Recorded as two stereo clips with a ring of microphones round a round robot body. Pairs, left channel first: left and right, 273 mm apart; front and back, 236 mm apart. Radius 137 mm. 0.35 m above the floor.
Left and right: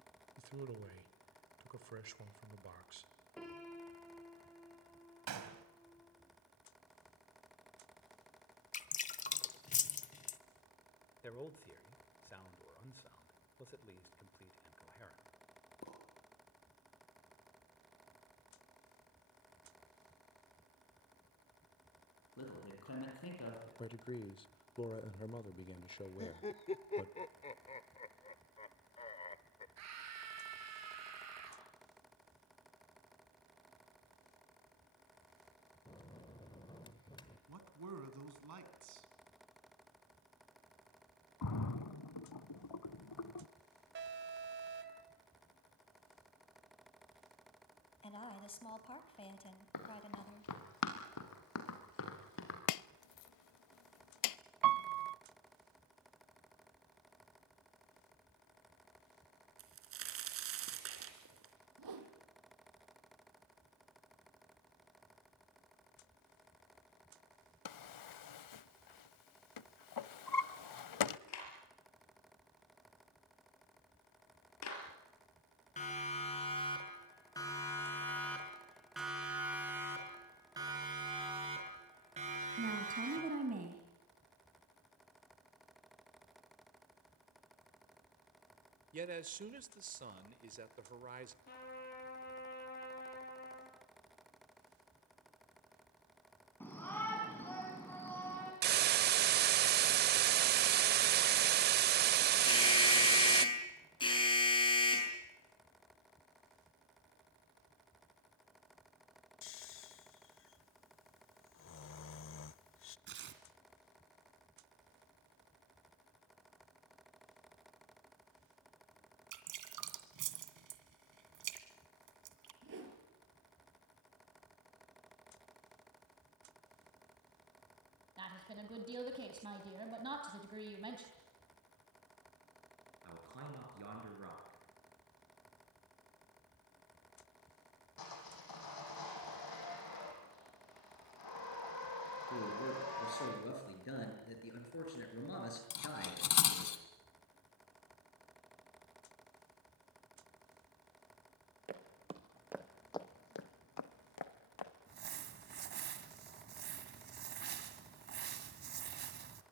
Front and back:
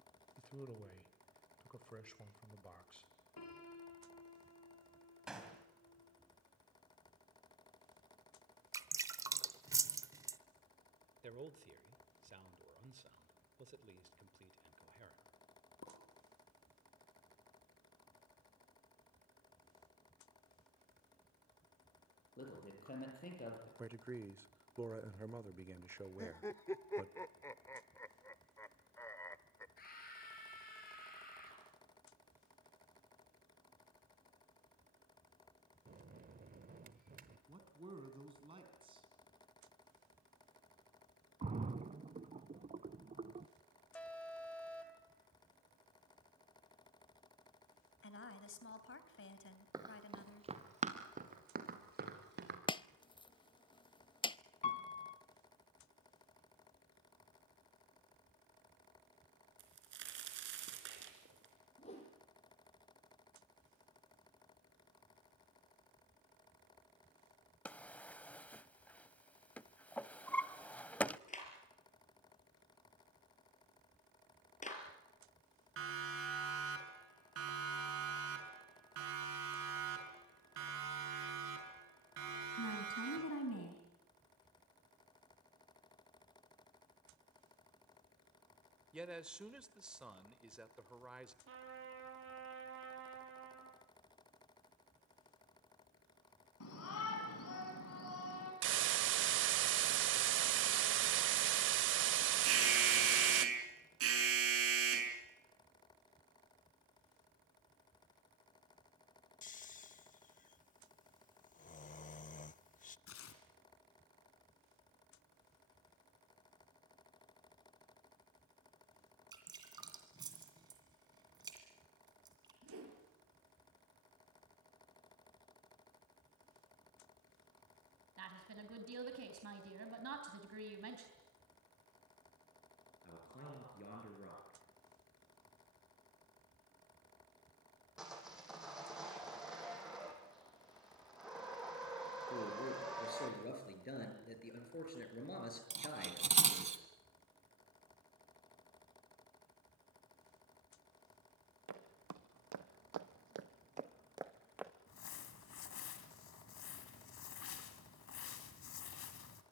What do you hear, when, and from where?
0.4 s a man speaking: 85° right, 1.6 m
3.4 s a piano: 5° left, 5.5 m
5.3 s a gunshot: 95° right, 2.5 m
8.7 s dripping: 120° left, 1.0 m
11.2 s a man speaking: 165° left, 1.4 m
15.8 s a pop: 35° left, 6.5 m
22.4 s a man speaking: 50° left, 9.5 m
23.8 s a man speaking: 120° left, 0.9 m
26.2 s laughter: 65° left, 0.9 m
29.8 s a scream: 60° right, 6 m
35.9 s a bell: 155° left, 1.4 m
37.5 s a man speaking: 110° right, 3.5 m
41.4 s a splash: 115° left, 0.9 m
44.0 s an alarm: 85° right, 2.5 m
48.0 s a woman speaking: 25° left, 3 m
49.7 s running footsteps: 105° left, 4 m; by 52.6 s 135° left, 5.5 m
52.7 s chopping: 70° left, 0.5 m
54.6 s a piano: 70° right, 0.8 m
59.6 s a crack: 130° right, 3.5 m
61.8 s a whoosh: 70° right, 3.5 m
67.7 s a drawer: 85° left, 0.8 m
71.3 s a clap: 60° left, 5.5 m
75.8 s a siren: 155° left, 5.5 m; by 83.5 s 150° right, 7 m
82.6 s a woman speaking: 30° right, 3 m
88.9 s a man speaking: 100° right, 1.1 m
91.5 s a trumpet: 150° left, 5 m
96.6 s a shout: 10° left, 3.5 m
98.6 s a hiss: 140° right, 0.5 m
102.5 s an alarm: 165° left, 6 m
109.4 s snoring: 55° left, 0.5 m
113.1 s tearing paper: 40° right, 2 m
119.3 s dripping: 105° right, 2 m
122.6 s a whoosh: 135° right, 5 m
128.2 s a woman speaking: 160° right, 3.5 m
133.0 s a man speaking: 60° right, 5 m
138.0 s sawing: 90° left, 7 m
142.3 s a man speaking: 50° left, 8 m
145.7 s cutlery clinking: 120° left, 2.5 m
151.7 s footsteps: 150° right, 2.5 m; by 154.7 s 95° left, 2.5 m
154.9 s crumpling: 40° right, 1.9 m